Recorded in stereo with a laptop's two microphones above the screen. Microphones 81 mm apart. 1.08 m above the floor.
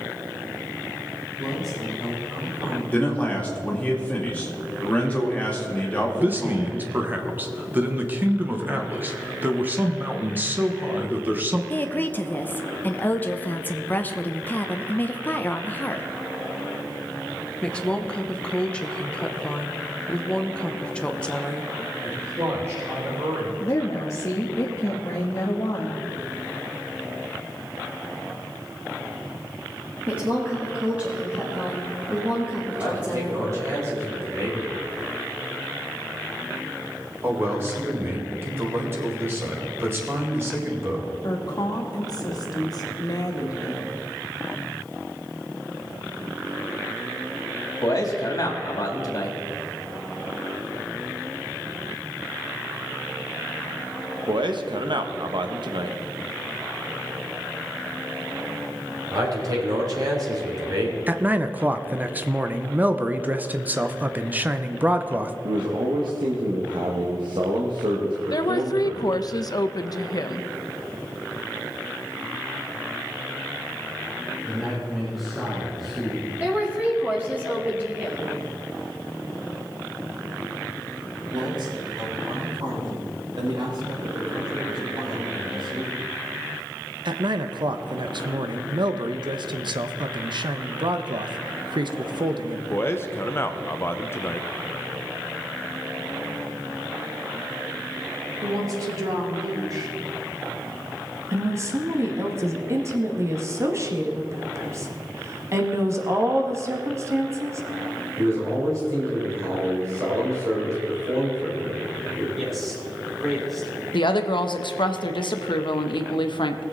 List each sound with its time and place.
1.4 s a man speaking: 5° right (ahead or behind), 4 m; by 2.8 s 30° right (ahead or behind), 3 m
2.9 s a man speaking: 15° left (ahead or behind), 2.0 m
6.2 s a man speaking: 25° right (ahead or behind), 1.0 m
11.7 s a woman speaking: 20° left (ahead or behind), 0.5 m
17.6 s a woman speaking: 10° left (ahead or behind), 0.7 m
22.0 s a man speaking: 30° right (ahead or behind), 3.5 m
23.6 s a woman speaking: 40° left (ahead or behind), 1.4 m
30.1 s a woman speaking: 15° right (ahead or behind), 1.3 m
32.8 s a man speaking: 40° right (ahead or behind), 3.5 m
37.2 s a man speaking: 30° right (ahead or behind), 3.5 m
41.2 s a woman speaking: 50° left (ahead or behind), 1.5 m
47.8 s a man speaking: 45° left (ahead or behind), 3 m
54.3 s a man speaking: 70° right (ahead or behind), 1.0 m
59.1 s a man speaking: 50° right (ahead or behind), 3 m
61.1 s a man speaking: 20° right (ahead or behind), 0.6 m
65.4 s a man speaking: 70° right (ahead or behind), 1.5 m
68.3 s a woman speaking: 50° left (ahead or behind), 0.6 m
74.5 s a man speaking: centre (ahead or behind), 4 m
76.4 s a woman speaking: 20° right (ahead or behind), 2.5 m
81.3 s a man speaking: 65° right (ahead or behind), 4.5 m
87.0 s a man speaking: 70° right (ahead or behind), 0.8 m
92.7 s a man speaking: 30° left (ahead or behind), 0.8 m
98.4 s a woman speaking: 45° right (ahead or behind), 3 m
101.3 s a woman speaking: 35° right (ahead or behind), 1.7 m
108.2 s a man speaking: 40° right (ahead or behind), 4 m
112.3 s a man speaking: 5° right (ahead or behind), 3 m
113.9 s a woman speaking: 75° left (ahead or behind), 0.9 m